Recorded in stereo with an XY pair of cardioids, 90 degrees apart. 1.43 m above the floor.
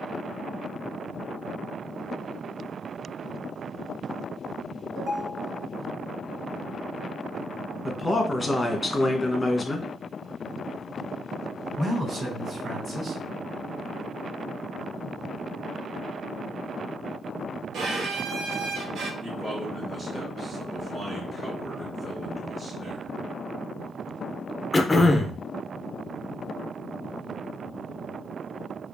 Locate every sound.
5.0 s a ringtone: 35° right, 1.8 m
7.8 s a man speaking: 20° left, 1.1 m
11.8 s a man speaking: 45° right, 2.5 m
17.7 s a violin: 70° right, 1.1 m
19.2 s a man speaking: 20° right, 1.7 m
24.7 s throat clearing: 20° left, 0.6 m